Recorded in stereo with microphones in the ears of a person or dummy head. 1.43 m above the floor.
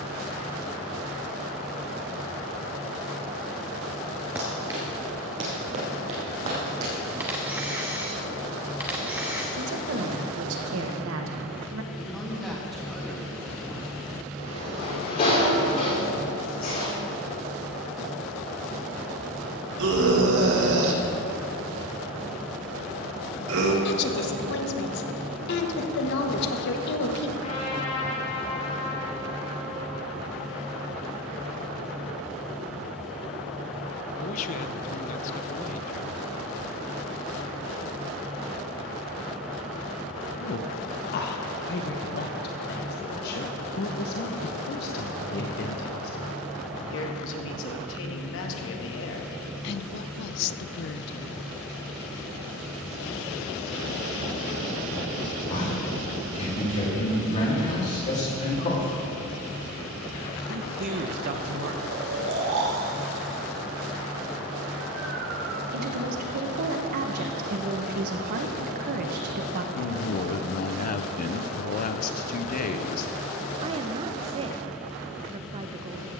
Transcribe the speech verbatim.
Such a disappointment, and with the knowledge of your ill opinion. I wish we hadn't thrown that stuff away, Jack. Ah, I recollect, Frank. That was not the first time we had been tossed. Your pursuits of obtaining mastery of the air. And what was the word? Please stop the work. It is most painful and abject in your refusing heart and courage to defy. More than I have been for the last two days. I am not sick, replied the golden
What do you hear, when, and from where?
4.3 s running footsteps: 5° right (ahead or behind), 1.5 m; by 6.9 s 40° right (ahead or behind), 4 m
7.2 s a camera shutter: 10° right (ahead or behind), 1.1 m
9.6 s a woman speaking: 70° right (ahead or behind), 1.5 m
11.9 s a man speaking: centre (ahead or behind), 2.5 m
14.4 s a sliding door: 45° left (ahead or behind), 3 m
19.8 s a scream: 70° right (ahead or behind), 1.9 m
23.9 s a woman speaking: 60° left (ahead or behind), 1.6 m
27.4 s a trumpet: 35° left (ahead or behind), 3.5 m
34.2 s a man speaking: 40° left (ahead or behind), 0.8 m
40.4 s a woman speaking: 55° left (ahead or behind), 1.0 m
46.9 s a man speaking: 70° left (ahead or behind), 1.9 m
49.6 s a woman speaking: 55° left (ahead or behind), 0.5 m
55.5 s a man speaking: 30° left (ahead or behind), 3 m
60.5 s a man speaking: 50° right (ahead or behind), 1.0 m
61.8 s snoring: 60° right (ahead or behind), 1.8 m
65.7 s a woman speaking: 50° right (ahead or behind), 1.0 m
69.7 s a woman speaking: 45° left (ahead or behind), 0.6 m
73.6 s a woman speaking: 35° right (ahead or behind), 0.9 m